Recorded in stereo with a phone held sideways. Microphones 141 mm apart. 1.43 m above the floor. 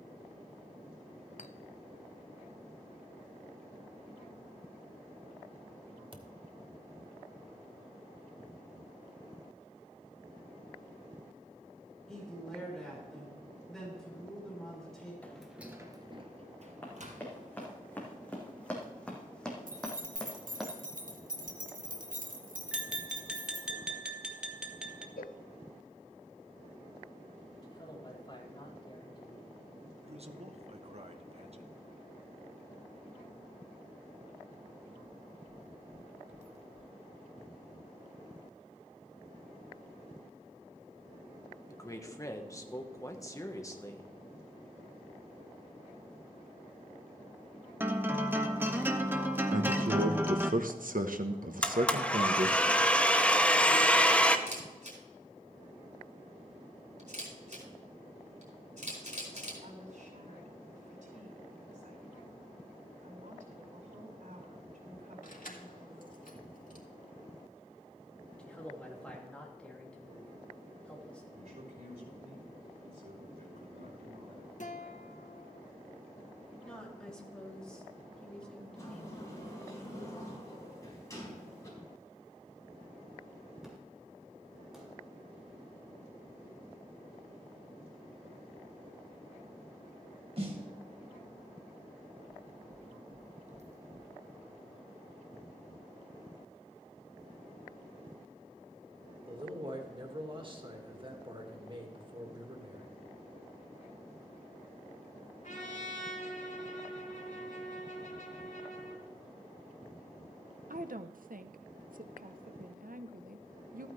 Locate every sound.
1.4 s a clink: 55° left (ahead or behind), 0.6 m
6.1 s a thud: 35° right (ahead or behind), 1.1 m
12.1 s a woman speaking: 5° left (ahead or behind), 4 m
15.2 s footsteps: 10° left (ahead or behind), 1.6 m; by 17.3 s 60° right (ahead or behind), 3 m
16.8 s running footsteps: 15° left (ahead or behind), 4 m; by 20.7 s centre (ahead or behind), 2 m
19.7 s keys jangling: 70° right (ahead or behind), 1.4 m
22.7 s tapping: 5° right (ahead or behind), 1.1 m
25.2 s a cowbell: 80° left, 0.6 m
27.6 s a man speaking: 35° left (ahead or behind), 4.5 m
30.0 s a man speaking: 50° right (ahead or behind), 1.0 m
35.0 s footsteps: 15° left (ahead or behind), 1.6 m; by 36.9 s 30° right (ahead or behind), 2.5 m
41.7 s a woman speaking: 25° left (ahead or behind), 1.2 m
47.8 s a guitar: 15° right (ahead or behind), 0.9 m
49.5 s a man speaking: 80° right, 1.1 m
51.6 s a blender: 10° left (ahead or behind), 0.9 m
54.5 s a camera shutter: 65° right (ahead or behind), 4.5 m
59.6 s a woman speaking: 70° right (ahead or behind), 5.5 m
65.2 s keys jangling: 70° left (ahead or behind), 1.9 m
68.4 s a man speaking: 10° left (ahead or behind), 2.5 m
71.3 s a man speaking: 75° right (ahead or behind), 4.5 m
74.6 s a guitar: 60° left (ahead or behind), 1.1 m
76.6 s a woman speaking: 5° left (ahead or behind), 2.5 m
78.8 s a sliding door: 20° left (ahead or behind), 4.5 m
83.6 s an explosion: 5° right (ahead or behind), 3 m
90.4 s a snare drum: 45° right (ahead or behind), 1.9 m
92.3 s footsteps: 40° right (ahead or behind), 1.7 m; by 94.1 s 55° right (ahead or behind), 3 m
99.3 s a man speaking: 35° right (ahead or behind), 1.8 m
105.4 s a trumpet: 60° left (ahead or behind), 3 m
110.7 s a woman speaking: 80° right, 0.7 m